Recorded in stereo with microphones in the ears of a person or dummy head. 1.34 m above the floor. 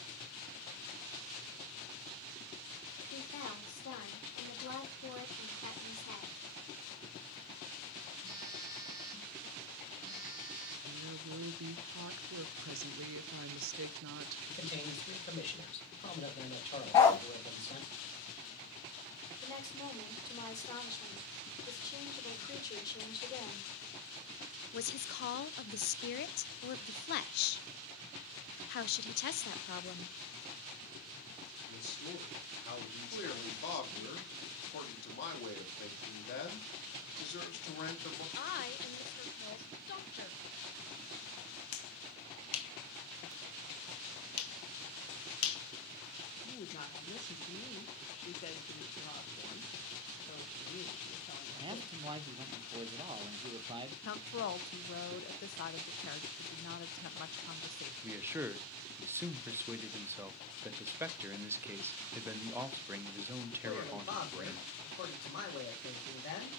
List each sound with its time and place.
3.1 s a woman speaking: 80° left, 3.5 m
8.2 s a phone buzzing: 20° right (ahead or behind), 3 m
10.8 s a woman speaking: 70° right (ahead or behind), 0.6 m
14.5 s a man speaking: 35° left (ahead or behind), 5 m
16.9 s a dog barking: 15° left (ahead or behind), 0.8 m
19.4 s a woman speaking: 20° left (ahead or behind), 4.5 m
24.7 s a woman speaking: 55° left (ahead or behind), 0.6 m
31.7 s a man speaking: 55° left (ahead or behind), 3.5 m
33.1 s a man speaking: 60° left (ahead or behind), 3 m
38.4 s a woman speaking: 55° left (ahead or behind), 0.8 m
41.7 s a finger snap: 80° left, 1.4 m
46.4 s a woman speaking: 35° left (ahead or behind), 1.5 m
51.6 s a man speaking: 25° right (ahead or behind), 0.9 m
54.0 s a woman speaking: 60° left (ahead or behind), 0.7 m
58.0 s a man speaking: 10° right (ahead or behind), 0.8 m
63.6 s a man speaking: 60° left (ahead or behind), 2.0 m